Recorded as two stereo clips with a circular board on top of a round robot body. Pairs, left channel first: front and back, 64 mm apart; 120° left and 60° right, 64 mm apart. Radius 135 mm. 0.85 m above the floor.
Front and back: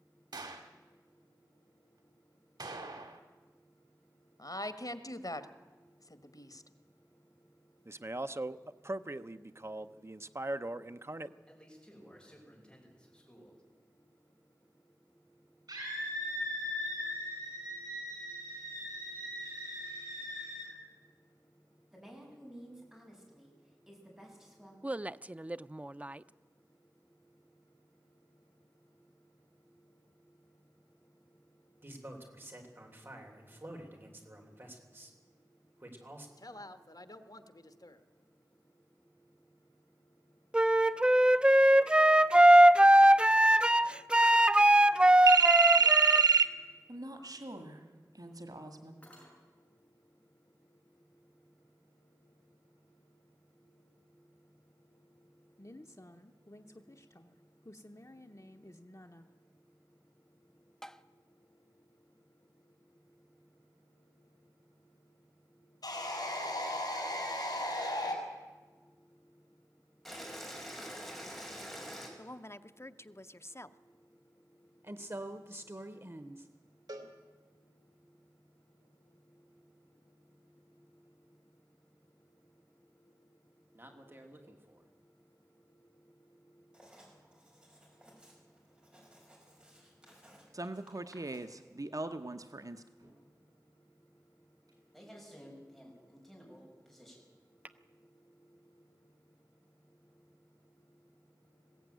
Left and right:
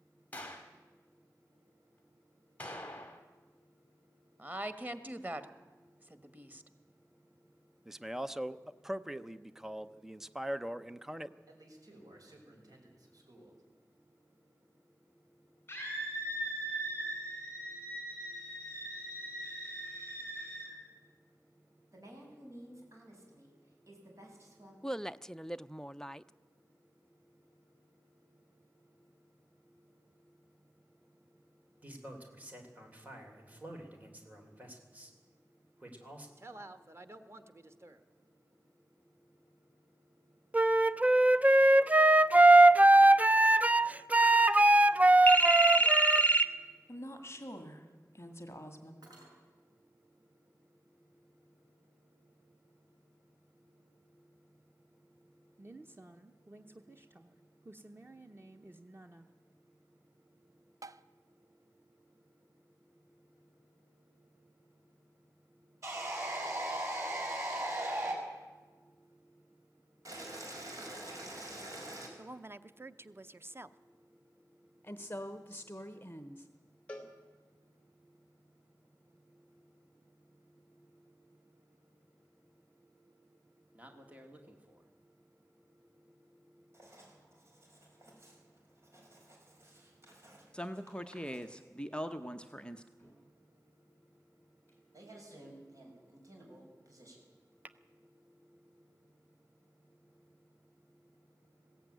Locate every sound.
0.3 s a gunshot: 170° right, 1.6 m
4.4 s a woman speaking: straight ahead, 1.4 m
7.8 s a man speaking: 140° right, 0.8 m
11.5 s a man speaking: 80° right, 5.5 m
15.7 s a scream: 175° left, 6.5 m
21.9 s a woman speaking: 100° right, 5.5 m
24.8 s a woman speaking: 170° right, 0.6 m
31.8 s a man speaking: 125° right, 3 m
36.4 s a man speaking: 10° right, 1.3 m
40.5 s a flute: 115° right, 0.7 m
45.3 s a phone ringing: 175° right, 1.1 m
46.9 s a woman speaking: 165° left, 2.0 m
49.0 s cutlery clinking: 70° right, 6 m
55.6 s a woman speaking: 15° right, 1.0 m
60.8 s tapping: 80° right, 0.6 m
65.8 s sawing: 20° right, 5.5 m
70.0 s boiling: 90° right, 4.5 m
72.2 s a woman speaking: 25° right, 0.9 m
74.8 s a woman speaking: 165° left, 1.2 m
76.9 s a cowbell: 165° right, 2.5 m
83.7 s a man speaking: 125° right, 1.9 m
86.7 s writing: 105° right, 5.5 m
90.5 s a woman speaking: 165° right, 0.9 m
93.0 s a cupboard door: straight behind, 8 m
94.9 s a man speaking: 90° right, 6.5 m
97.7 s tapping: 120° right, 0.9 m